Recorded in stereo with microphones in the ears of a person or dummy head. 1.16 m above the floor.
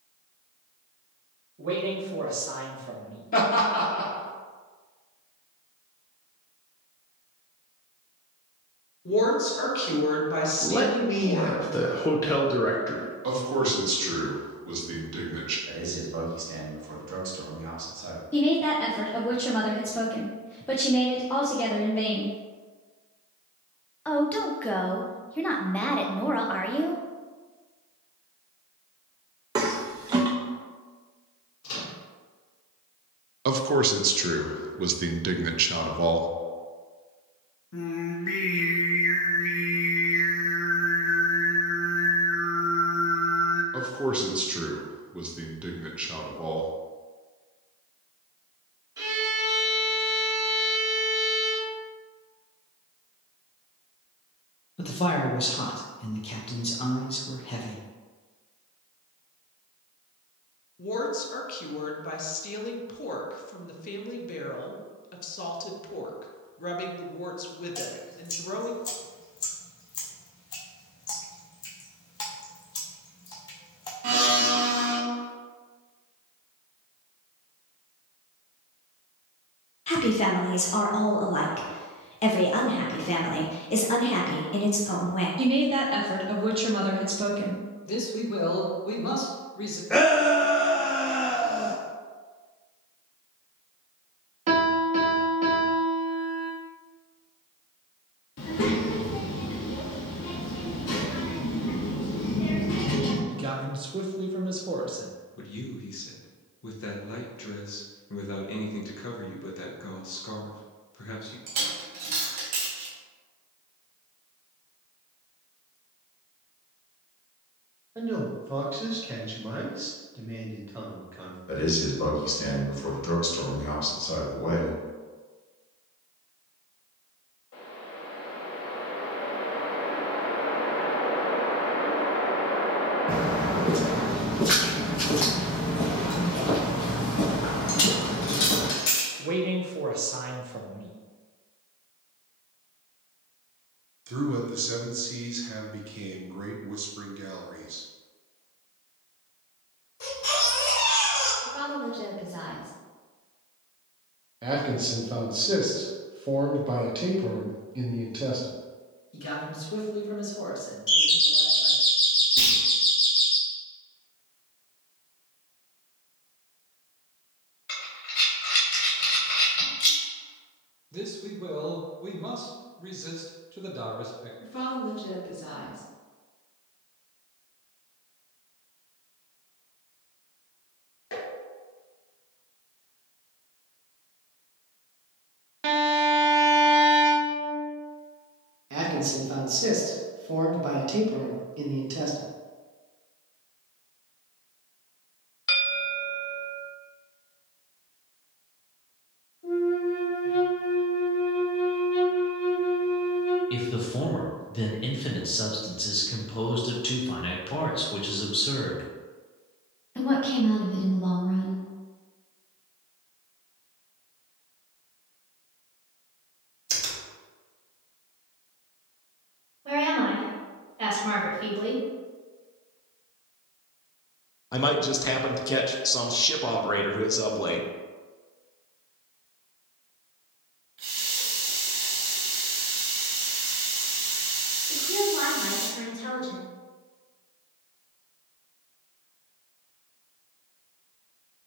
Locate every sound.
1.6 s a man speaking: 60° right (ahead or behind), 1.6 m
3.3 s laughter: 45° left (ahead or behind), 1.4 m
9.1 s a woman speaking: 65° left (ahead or behind), 1.4 m
10.6 s a man speaking: 15° left (ahead or behind), 0.5 m
13.2 s a man speaking: 85° right, 1.6 m
15.7 s a man speaking: 60° right (ahead or behind), 1.4 m
18.3 s a woman speaking: 10° left (ahead or behind), 0.5 m
24.1 s a woman speaking: 10° left (ahead or behind), 0.6 m
29.6 s a toilet flushing: 20° right (ahead or behind), 0.5 m
31.6 s a microwave: 80° left, 2.0 m
33.5 s a man speaking: 45° right (ahead or behind), 0.5 m
37.7 s singing: 75° left (ahead or behind), 0.7 m
43.7 s a man speaking: 5° right (ahead or behind), 0.5 m
49.0 s a violin: 15° right (ahead or behind), 0.8 m
54.8 s a man speaking: 30° left (ahead or behind), 0.8 m
60.8 s a woman speaking: 45° left (ahead or behind), 0.7 m
67.8 s dripping: 20° left (ahead or behind), 0.7 m
74.0 s a blender: 45° right (ahead or behind), 0.6 m
79.9 s a woman speaking: 35° left (ahead or behind), 0.9 m
85.4 s a woman speaking: 25° right (ahead or behind), 0.6 m
87.9 s a man speaking: 80° left, 1.2 m
89.9 s a shout: 5° left (ahead or behind), 0.5 m
94.5 s a piano: 40° right (ahead or behind), 1.0 m
98.4 s a child speaking: 60° left (ahead or behind), 0.9 m
103.3 s a man speaking: 20° right (ahead or behind), 0.7 m
105.4 s a man speaking: 70° left (ahead or behind), 1.0 m
111.5 s a dropped coin: 40° right (ahead or behind), 1.2 m
118.0 s a man speaking: 10° right (ahead or behind), 1.2 m
121.5 s a man speaking: 55° left (ahead or behind), 1.6 m
127.5 s a whoosh: 75° left (ahead or behind), 1.2 m
133.1 s footsteps: 25° right (ahead or behind), 1.2 m; by 138.7 s 60° left (ahead or behind), 2.5 m
137.7 s a dropped coin: 70° left (ahead or behind), 1.9 m
139.2 s a man speaking: 45° right (ahead or behind), 0.7 m
144.1 s a man speaking: 55° right (ahead or behind), 0.8 m
150.0 s a baby crying: 50° left (ahead or behind), 1.7 m
151.4 s a woman speaking: 10° right (ahead or behind), 1.2 m
154.4 s a man speaking: 25° right (ahead or behind), 0.9 m
159.1 s a man speaking: 75° left (ahead or behind), 1.7 m
160.9 s a doorbell: 25° left (ahead or behind), 1.2 m
162.4 s a clunk: 45° right (ahead or behind), 1.3 m
167.7 s breathing: 35° left (ahead or behind), 1.1 m
170.9 s a man speaking: 10° right (ahead or behind), 0.6 m
174.4 s a woman speaking: 75° left (ahead or behind), 2.0 m
181.1 s tapping: 70° left (ahead or behind), 1.4 m
185.6 s a violin: 60° right (ahead or behind), 0.7 m
188.7 s a man speaking: 85° right, 1.5 m
195.5 s a bell: 20° left (ahead or behind), 0.7 m
199.4 s a flute: 70° left (ahead or behind), 1.3 m
203.5 s a man speaking: 30° left (ahead or behind), 0.8 m
209.9 s a woman speaking: 10° left (ahead or behind), 1.4 m
216.7 s a finger snap: 80° right, 2.0 m
219.7 s a woman speaking: 30° right (ahead or behind), 1.4 m
224.5 s a man speaking: 20° left (ahead or behind), 0.6 m
230.8 s a running tap: 55° right (ahead or behind), 1.7 m
234.7 s a woman speaking: 55° left (ahead or behind), 1.9 m